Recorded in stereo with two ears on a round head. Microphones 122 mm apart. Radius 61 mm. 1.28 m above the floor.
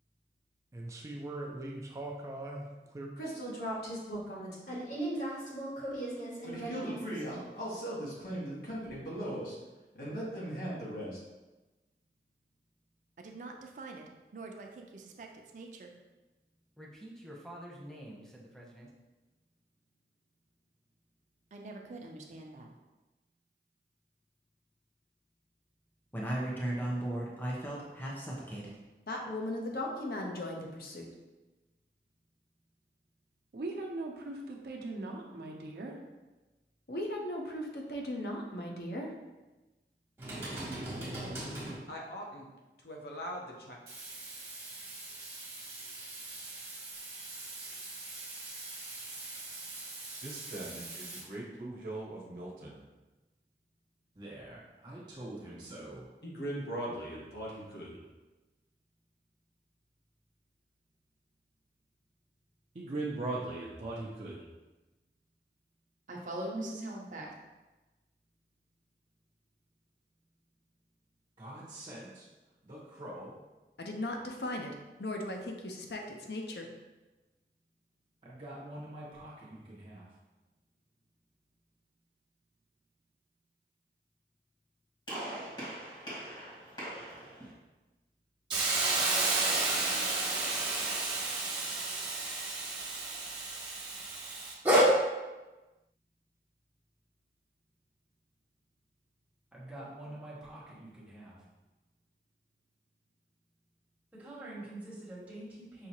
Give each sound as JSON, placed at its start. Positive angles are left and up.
{"t": 0.7, "sound": "a man speaking", "side_deg": -20, "distance_m": 0.5}
{"t": 3.2, "sound": "a woman speaking", "side_deg": 80, "distance_m": 1.4}
{"t": 4.7, "sound": "a woman speaking", "side_deg": 55, "distance_m": 2.0}
{"t": 6.4, "sound": "a man speaking", "side_deg": 70, "distance_m": 1.5}
{"t": 13.2, "sound": "a woman speaking", "side_deg": -55, "distance_m": 0.5}
{"t": 16.8, "sound": "a man speaking", "side_deg": 5, "distance_m": 0.7}
{"t": 21.5, "sound": "a woman speaking", "side_deg": -50, "distance_m": 0.6}
{"t": 26.1, "sound": "a man speaking", "side_deg": 15, "distance_m": 0.8}
{"t": 29.1, "sound": "a woman speaking", "side_deg": 70, "distance_m": 0.7}
{"t": 33.5, "sound": "a woman speaking", "side_deg": -75, "distance_m": 0.7}
{"t": 36.9, "sound": "a woman speaking", "side_deg": 75, "distance_m": 0.7}
{"t": 40.2, "sound": "typing on a keyboard", "side_deg": -20, "distance_m": 1.7}
{"t": 41.9, "sound": "a woman speaking", "side_deg": 75, "distance_m": 0.8}
{"t": 43.9, "sound": "frying", "side_deg": -25, "distance_m": 1.7}
{"t": 50.2, "sound": "a man speaking", "side_deg": -65, "distance_m": 1.0}
{"t": 54.1, "sound": "a man speaking", "side_deg": -30, "distance_m": 1.5}
{"t": 56.2, "sound": "a man speaking", "side_deg": 75, "distance_m": 1.4}
{"t": 62.8, "sound": "a man speaking", "side_deg": -45, "distance_m": 0.6}
{"t": 66.1, "sound": "a woman speaking", "side_deg": -60, "distance_m": 0.8}
{"t": 71.4, "sound": "a man speaking", "side_deg": -35, "distance_m": 1.1}
{"t": 73.8, "sound": "a woman speaking", "side_deg": 80, "distance_m": 0.6}
{"t": 78.2, "sound": "a man speaking", "side_deg": -40, "distance_m": 1.2}
{"t": 85.1, "sound": "a gunshot", "side_deg": 30, "distance_m": 1.8}
{"t": 88.5, "sound": "a hiss", "side_deg": -35, "distance_m": 1.0}
{"t": 94.7, "sound": "a dog barking", "side_deg": -10, "distance_m": 1.1}
{"t": 99.5, "sound": "a man speaking", "side_deg": -5, "distance_m": 1.3}
{"t": 104.1, "sound": "a woman speaking", "side_deg": -10, "distance_m": 1.6}